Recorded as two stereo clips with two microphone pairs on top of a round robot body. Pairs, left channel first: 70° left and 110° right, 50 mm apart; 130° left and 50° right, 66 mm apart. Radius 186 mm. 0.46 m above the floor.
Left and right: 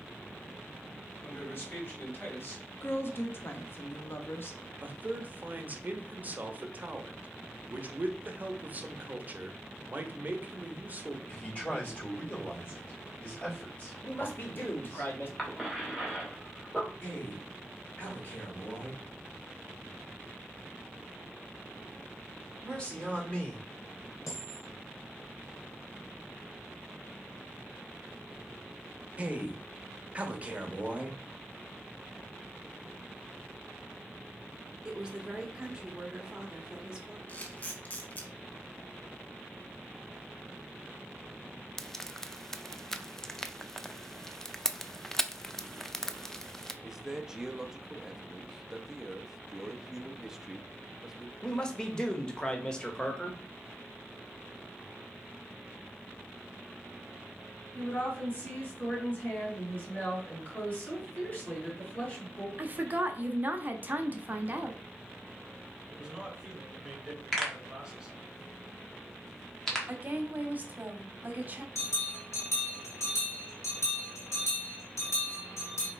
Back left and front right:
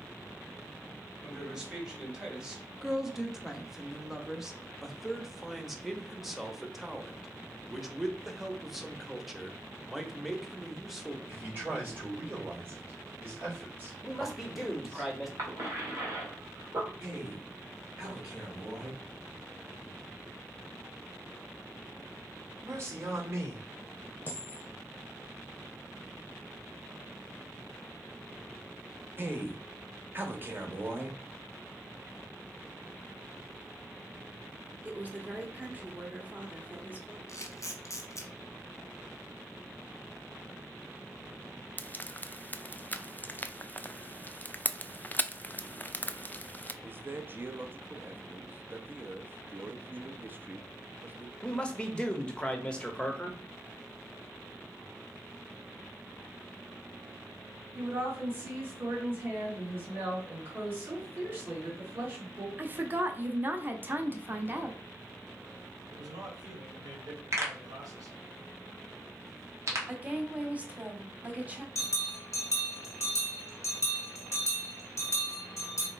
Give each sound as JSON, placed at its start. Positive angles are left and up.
{"t": 1.2, "sound": "a man speaking", "azimuth_deg": 30, "distance_m": 2.5}
{"t": 2.8, "sound": "a woman speaking", "azimuth_deg": 40, "distance_m": 1.1}
{"t": 4.8, "sound": "a man speaking", "azimuth_deg": -140, "distance_m": 0.9}
{"t": 11.3, "sound": "a man speaking", "azimuth_deg": 20, "distance_m": 2.5}
{"t": 14.0, "sound": "a man speaking", "azimuth_deg": 45, "distance_m": 1.9}
{"t": 15.4, "sound": "a cough", "azimuth_deg": -15, "distance_m": 2.5}
{"t": 17.0, "sound": "a man speaking", "azimuth_deg": 15, "distance_m": 2.5}
{"t": 22.6, "sound": "a man speaking", "azimuth_deg": -5, "distance_m": 2.5}
{"t": 24.3, "sound": "a dropped coin", "azimuth_deg": 70, "distance_m": 0.5}
{"t": 29.2, "sound": "a man speaking", "azimuth_deg": -85, "distance_m": 1.2}
{"t": 34.9, "sound": "a woman speaking", "azimuth_deg": -85, "distance_m": 1.3}
{"t": 37.3, "sound": "a camera shutter", "azimuth_deg": 115, "distance_m": 1.2}
{"t": 41.8, "sound": "frying", "azimuth_deg": 150, "distance_m": 0.5}
{"t": 46.8, "sound": "a man speaking", "azimuth_deg": -55, "distance_m": 0.7}
{"t": 51.4, "sound": "a man speaking", "azimuth_deg": 125, "distance_m": 1.1}
{"t": 57.8, "sound": "a woman speaking", "azimuth_deg": 10, "distance_m": 2.5}
{"t": 62.6, "sound": "a woman speaking", "azimuth_deg": -100, "distance_m": 0.9}
{"t": 65.9, "sound": "a man speaking", "azimuth_deg": -35, "distance_m": 2.5}
{"t": 67.3, "sound": "a pop", "azimuth_deg": -15, "distance_m": 1.7}
{"t": 69.9, "sound": "a woman speaking", "azimuth_deg": -110, "distance_m": 1.3}
{"t": 71.8, "sound": "a bell", "azimuth_deg": 90, "distance_m": 1.5}